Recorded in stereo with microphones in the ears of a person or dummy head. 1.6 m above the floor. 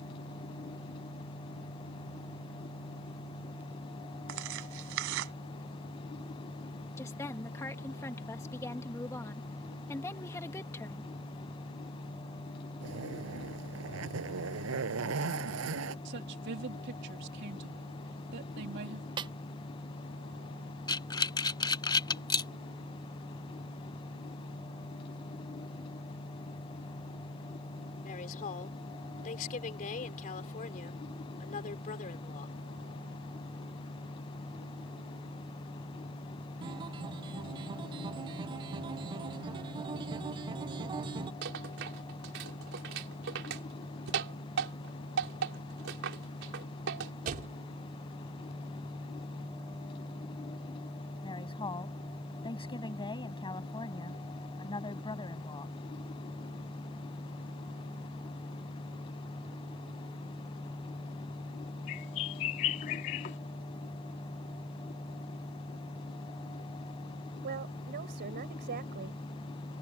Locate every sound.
4.3 s tearing paper: 70° right (ahead or behind)
7.0 s a woman speaking: 15° left (ahead or behind)
12.8 s a zipper: 80° right
16.1 s a woman speaking: 65° right (ahead or behind)
19.2 s a snare drum: 30° right (ahead or behind)
20.9 s breathing: 25° left (ahead or behind)
28.0 s a woman speaking: 40° left (ahead or behind)
36.6 s a guitar: 30° right (ahead or behind)
41.4 s a rattle: 70° right (ahead or behind)
47.2 s a door slam: 55° right (ahead or behind)
51.2 s a woman speaking: 25° left (ahead or behind)
61.9 s a bird: 40° left (ahead or behind)
67.4 s a woman speaking: 55° right (ahead or behind)